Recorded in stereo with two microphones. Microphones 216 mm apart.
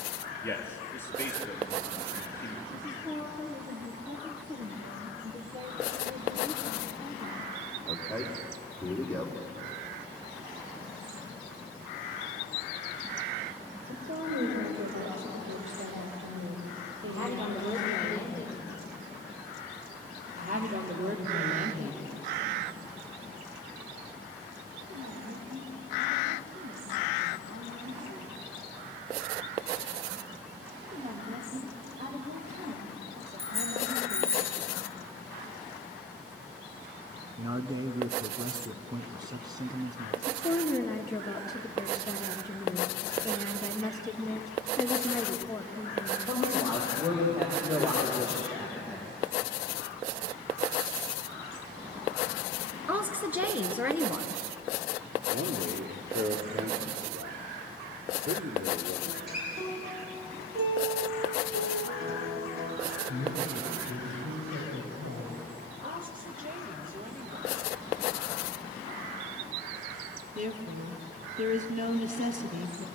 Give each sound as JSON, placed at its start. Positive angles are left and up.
{"t": 0.4, "sound": "a man speaking", "side_deg": 10, "distance_m": 3.0}
{"t": 2.7, "sound": "a woman speaking", "side_deg": -20, "distance_m": 3.0}
{"t": 7.9, "sound": "a man speaking", "side_deg": 10, "distance_m": 6.0}
{"t": 13.9, "sound": "a woman speaking", "side_deg": -75, "distance_m": 4.5}
{"t": 17.1, "sound": "a woman speaking", "side_deg": 10, "distance_m": 6.5}
{"t": 20.4, "sound": "a woman speaking", "side_deg": -40, "distance_m": 4.5}
{"t": 24.8, "sound": "a woman speaking", "side_deg": -70, "distance_m": 6.0}
{"t": 30.8, "sound": "a woman speaking", "side_deg": -35, "distance_m": 5.5}
{"t": 33.4, "sound": "a bicycle bell", "side_deg": -80, "distance_m": 7.0}
{"t": 37.4, "sound": "a man speaking", "side_deg": -20, "distance_m": 1.1}
{"t": 40.3, "sound": "a woman speaking", "side_deg": 15, "distance_m": 1.6}
{"t": 46.3, "sound": "a man speaking", "side_deg": -10, "distance_m": 6.0}
{"t": 52.9, "sound": "a woman speaking", "side_deg": -10, "distance_m": 1.7}
{"t": 55.3, "sound": "a man speaking", "side_deg": -55, "distance_m": 2.5}
{"t": 59.1, "sound": "a guitar", "side_deg": -50, "distance_m": 5.5}
{"t": 63.1, "sound": "a man speaking", "side_deg": -80, "distance_m": 6.5}
{"t": 65.8, "sound": "a woman speaking", "side_deg": -40, "distance_m": 4.5}
{"t": 70.3, "sound": "a woman speaking", "side_deg": -40, "distance_m": 1.5}